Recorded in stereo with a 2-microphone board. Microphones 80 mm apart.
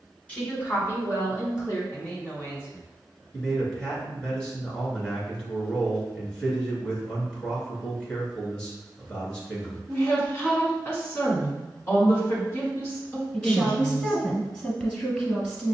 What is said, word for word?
She could copy well and clear. I made no answer. He made a patent medicine almanac into a roll and fitted it with unprofitable carefulness about his finger. We have had a sermon on the forgiveness of angels. Shall we sermon? said Petruchio obstinately.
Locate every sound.
0.3 s a woman speaking: 15° left (ahead or behind), 1.3 m; by 1.8 s 45° left (ahead or behind), 1.8 m
1.9 s a man speaking: 30° left (ahead or behind), 1.7 m
3.3 s a man speaking: 10° left (ahead or behind), 1.7 m
9.9 s a woman speaking: 30° left (ahead or behind), 1.6 m
13.3 s a woman speaking: 10° left (ahead or behind), 1.3 m